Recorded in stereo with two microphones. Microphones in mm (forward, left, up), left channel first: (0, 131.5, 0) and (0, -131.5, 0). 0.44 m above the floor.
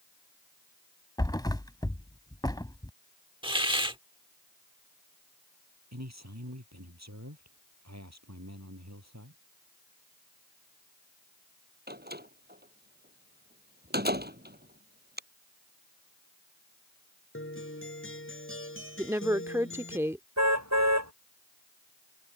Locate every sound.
1.2 s a thud: 15° left (ahead or behind)
3.4 s a hiss: 20° right (ahead or behind)
5.9 s a man speaking: 85° right
11.9 s a door slam: 40° right (ahead or behind)
17.3 s a guitar: 50° left (ahead or behind)
19.0 s a woman speaking: 10° right (ahead or behind)
20.4 s a car horn: 85° right